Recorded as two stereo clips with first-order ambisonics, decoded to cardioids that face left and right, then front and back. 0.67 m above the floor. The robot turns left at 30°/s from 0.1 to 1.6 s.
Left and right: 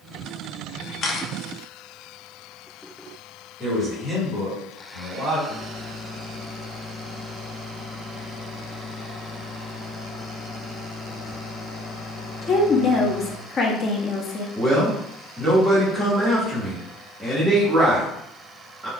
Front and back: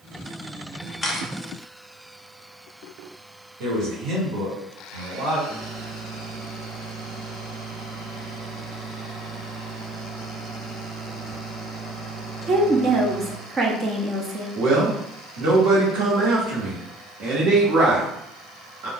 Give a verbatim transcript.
There was a hymn book, and a lot of Him knows, cried Danielson. Well, nobody come after me, and it ain't right. I,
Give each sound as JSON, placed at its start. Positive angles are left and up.
{"t": 1.0, "sound": "a camera shutter", "azimuth_deg": 70, "distance_m": 0.6}
{"t": 3.6, "sound": "a man speaking", "azimuth_deg": 180, "distance_m": 1.9}
{"t": 5.5, "sound": "a microwave", "azimuth_deg": 80, "distance_m": 0.5}
{"t": 12.5, "sound": "a woman speaking", "azimuth_deg": 130, "distance_m": 0.5}
{"t": 14.6, "sound": "a man speaking", "azimuth_deg": -175, "distance_m": 1.4}